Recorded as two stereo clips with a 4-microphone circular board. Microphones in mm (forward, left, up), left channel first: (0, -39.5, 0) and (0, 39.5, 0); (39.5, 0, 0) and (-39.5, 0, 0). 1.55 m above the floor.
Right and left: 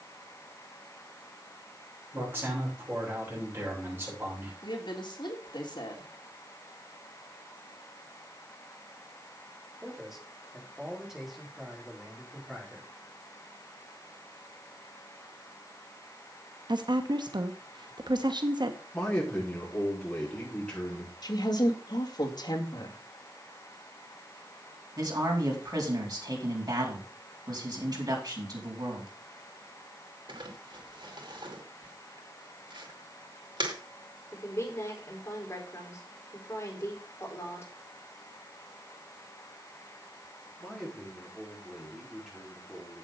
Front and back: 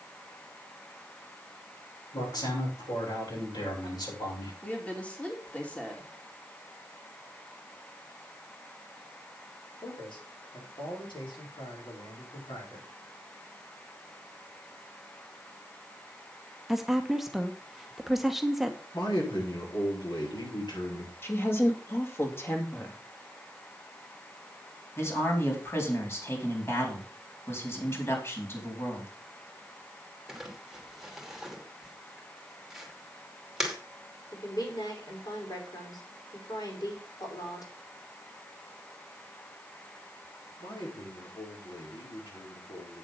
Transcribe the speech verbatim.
Roxana poured out endearments upon me. "We have been asleep," they said. Purpose of all the tastes and crimes of the landed proprietor. As Abner spoke, the procession said, "My opinion, old lady," returned. "She has an awful temper." This army of prisoners taken in battle was his introduction to the world. With a beaten egg and fine breadcrumbs, we fry in deep hot lard. My opinion, old lady, returned the bold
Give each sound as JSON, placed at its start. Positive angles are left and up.
{"t": 2.1, "sound": "a man speaking", "azimuth_deg": 25, "distance_m": 6.5}
{"t": 4.6, "sound": "a woman speaking", "azimuth_deg": -75, "distance_m": 3.0}
{"t": 9.8, "sound": "a man speaking", "azimuth_deg": 5, "distance_m": 4.5}
{"t": 16.7, "sound": "a woman speaking", "azimuth_deg": 95, "distance_m": 1.0}
{"t": 18.9, "sound": "a man speaking", "azimuth_deg": -10, "distance_m": 5.5}
{"t": 21.2, "sound": "a woman speaking", "azimuth_deg": -60, "distance_m": 2.5}
{"t": 25.0, "sound": "a man speaking", "azimuth_deg": 55, "distance_m": 4.5}
{"t": 30.3, "sound": "crumpling", "azimuth_deg": 95, "distance_m": 2.5}
{"t": 34.3, "sound": "a woman speaking", "azimuth_deg": -35, "distance_m": 4.5}
{"t": 40.6, "sound": "a man speaking", "azimuth_deg": 0, "distance_m": 5.5}